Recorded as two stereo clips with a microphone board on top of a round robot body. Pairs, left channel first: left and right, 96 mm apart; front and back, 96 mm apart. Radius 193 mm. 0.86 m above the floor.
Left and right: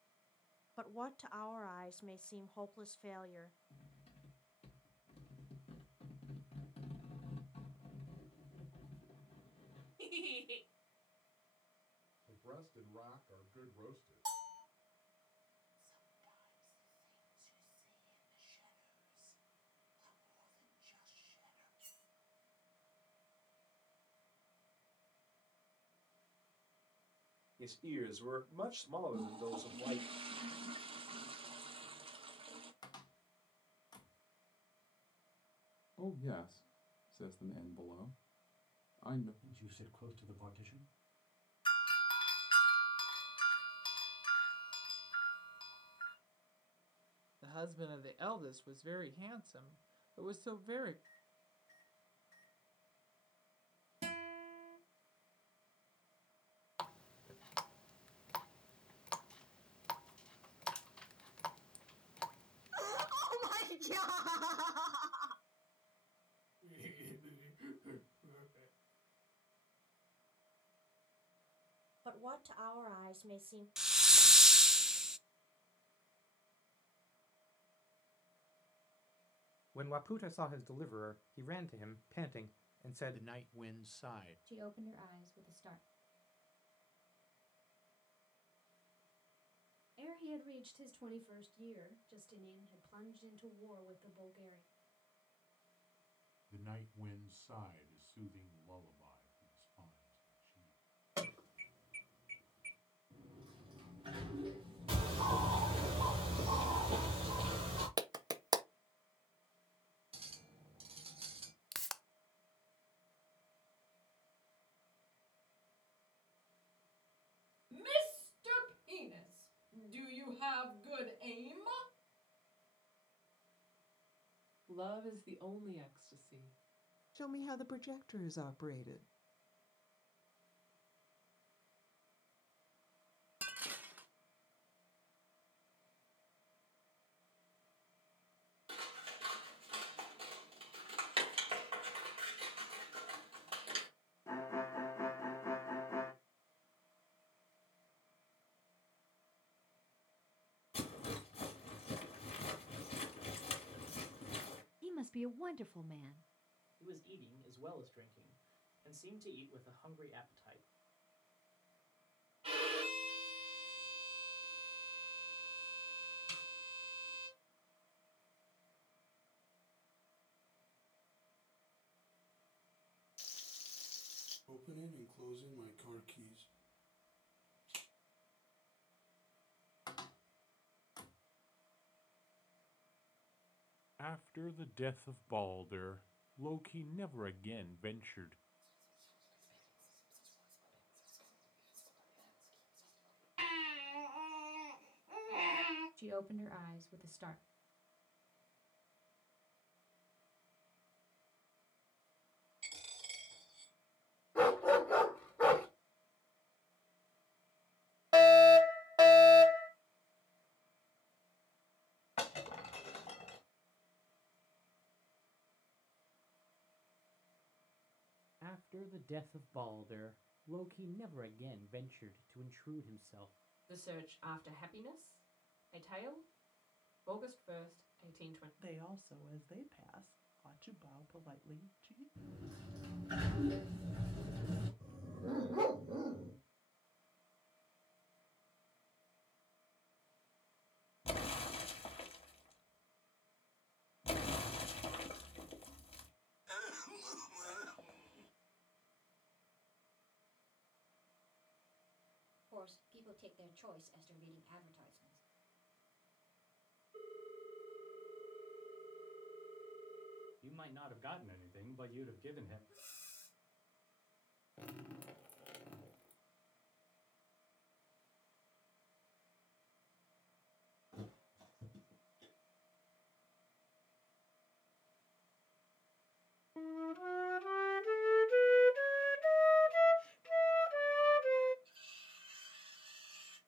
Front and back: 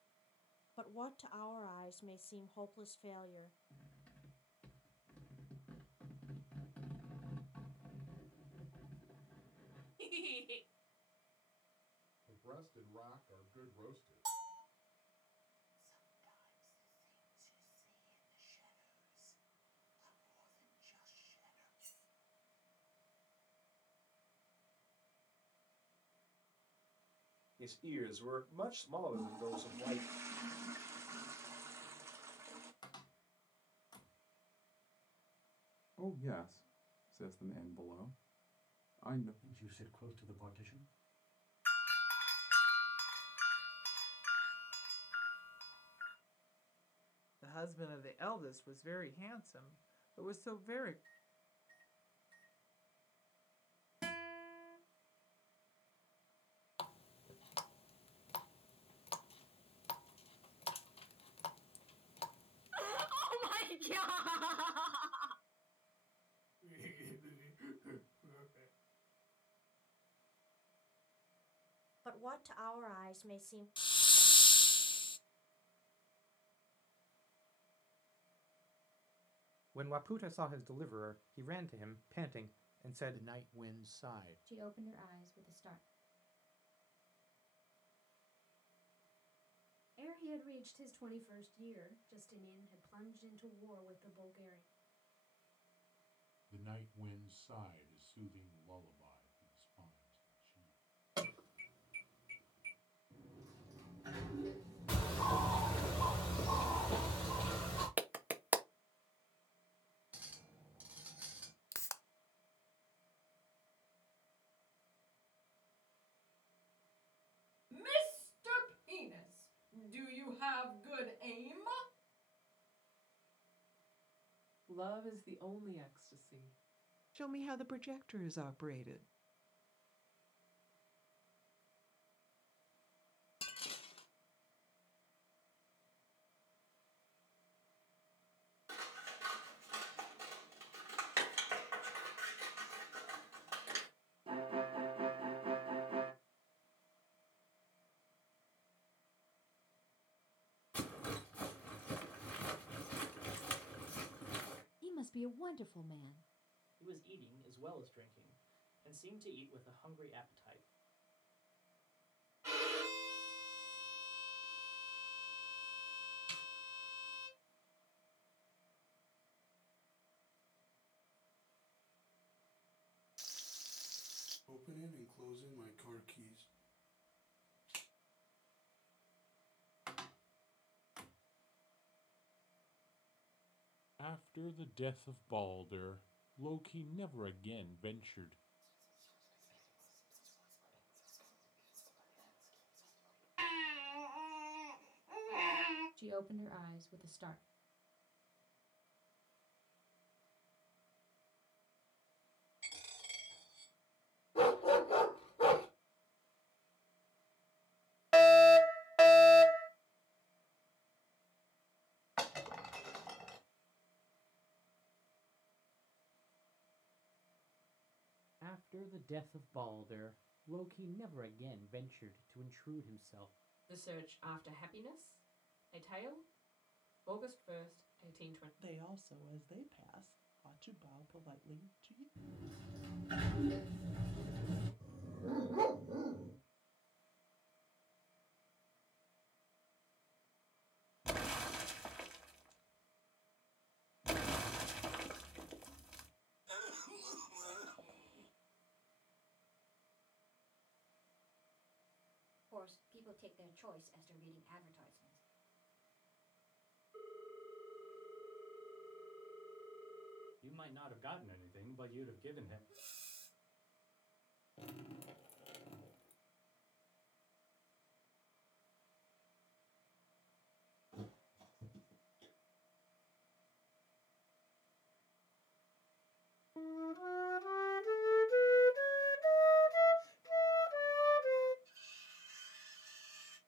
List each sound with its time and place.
0.8 s a woman speaking: 10° left, 0.7 m
3.7 s cutlery clinking: 75° left, 1.0 m
10.0 s a giggle: 140° right, 2.5 m
12.3 s a man speaking: 140° right, 3 m
14.2 s a bell: 135° right, 3 m
15.8 s whispering: 125° right, 2.5 m
21.8 s cutlery clinking: 115° right, 3 m
27.6 s a man speaking: 135° right, 2.5 m
29.1 s a toilet flushing: 120° right, 0.7 m
32.8 s a cupboard door: 45° left, 1.0 m
36.0 s a man speaking: 55° left, 1.2 m
39.4 s a man speaking: 105° right, 2.5 m
41.6 s a doorbell: 70° left, 1.2 m
47.4 s a woman speaking: 60° right, 0.7 m
51.0 s a microwave: 145° right, 3 m
54.0 s a guitar: 95° right, 0.7 m
56.8 s a running tap: 10° left, 0.5 m
62.7 s laughter: 120° right, 0.5 m
66.6 s laughter: 120° right, 2.5 m
72.0 s a woman speaking: 85° right, 1.5 m
73.8 s a hiss: 5° right, 0.5 m
79.8 s a man speaking: 135° left, 0.8 m
83.1 s a man speaking: 175° left, 0.8 m
84.5 s a woman speaking: 135° right, 1.6 m
90.0 s a woman speaking: 120° right, 2.5 m
96.5 s a man speaking: 155° right, 2 m
101.2 s an alarm: 145° right, 3 m
103.1 s a sliding door: 125° right, 1.8 m
104.9 s a bird: 75° right, 0.8 m
108.0 s a clap: 115° right, 0.8 m
110.1 s a clink: 105° right, 1.2 m
111.7 s a pop: 5° left, 0.7 m
117.7 s a shout: 115° right, 2.5 m
124.7 s a woman speaking: 130° right, 2.5 m
127.2 s a woman speaking: 105° left, 0.7 m
133.4 s dishes clattering: 15° right, 0.6 m
138.7 s scissors: 120° right, 2 m
144.3 s a violin: 150° left, 0.8 m
150.7 s a rattle: 75° left, 1.8 m
154.8 s a woman speaking: 15° right, 0.6 m
156.8 s a man speaking: 145° right, 2 m
162.4 s a violin: 115° right, 3 m
166.3 s a snare drum: 145° right, 3 m
173.2 s frying: 95° left, 0.9 m
174.5 s keys jangling: 105° right, 2.5 m
179.9 s a cupboard door: 100° left, 1.1 m
184.0 s a man speaking: 20° left, 0.6 m
188.6 s whispering: 130° right, 2 m
193.4 s a baby crying: 115° right, 3 m
196.0 s a woman speaking: 150° right, 1.5 m
202.6 s a dropped coin: 110° right, 3 m
204.3 s a dog barking: 15° left, 1.4 m
208.1 s a fire alarm: 85° right, 2 m
212.2 s breaking glass: 85° left, 1.9 m
218.4 s a man speaking: 140° right, 0.7 m
223.7 s a woman speaking: 140° right, 2.5 m
228.6 s a woman speaking: 160° right, 1.1 m
232.2 s a sliding door: 140° right, 3 m
234.8 s a dog barking: 135° right, 1.7 m
241.1 s an explosion: 95° left, 1.7 m
246.5 s a cough: 170° right, 1.6 m
252.5 s a woman speaking: 110° right, 2 m
256.9 s a ringtone: 105° right, 2.5 m
260.4 s a man speaking: 140° right, 2 m
262.7 s breathing: 160° left, 0.8 m
264.6 s dripping: 15° left, 1.0 m
270.9 s a thud: 145° right, 1.8 m
276.6 s a flute: 15° left, 1.0 m
281.6 s cutlery clinking: 120° right, 2 m